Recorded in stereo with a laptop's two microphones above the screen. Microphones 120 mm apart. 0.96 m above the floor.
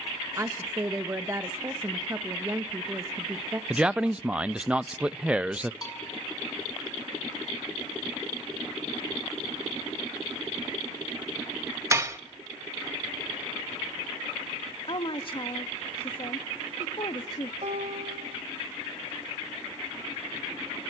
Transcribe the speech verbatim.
I should say they were about as wholesome a couple of young people as could be found. The Japanese mind does not split hairs. Oh, my child, she said. Before it was too...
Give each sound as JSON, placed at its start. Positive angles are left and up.
{"t": 0.4, "sound": "a woman speaking", "side_deg": -25, "distance_m": 1.1}
{"t": 3.7, "sound": "a man speaking", "side_deg": -10, "distance_m": 0.5}
{"t": 5.8, "sound": "a bell", "side_deg": 35, "distance_m": 3.0}
{"t": 11.9, "sound": "dishes clattering", "side_deg": -25, "distance_m": 0.6}
{"t": 14.9, "sound": "a woman speaking", "side_deg": 45, "distance_m": 1.6}
{"t": 17.6, "sound": "a piano", "side_deg": -65, "distance_m": 3.0}